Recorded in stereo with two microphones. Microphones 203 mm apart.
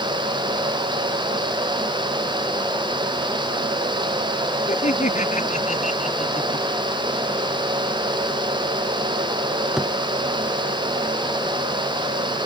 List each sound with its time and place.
4.7 s laughter: 40° left (ahead or behind)
9.8 s a drawer: centre (ahead or behind)